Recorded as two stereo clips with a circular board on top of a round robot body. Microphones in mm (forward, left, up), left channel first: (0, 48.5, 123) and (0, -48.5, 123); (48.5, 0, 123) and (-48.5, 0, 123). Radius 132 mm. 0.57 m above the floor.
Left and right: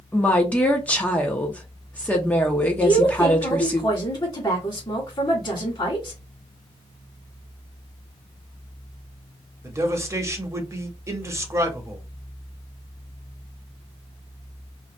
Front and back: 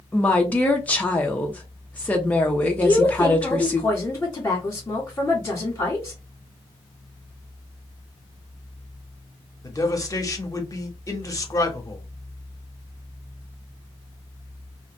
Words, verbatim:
My dear child, said Merriwig as he patted her suit. You poisoned with tobacco smoke from a dozen pipes? The devastation would be indescribable.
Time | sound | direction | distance
0.1 | a woman speaking | 45° left | 0.9 m
2.8 | a woman speaking | 55° left | 1.5 m
9.6 | a man speaking | 40° right | 1.1 m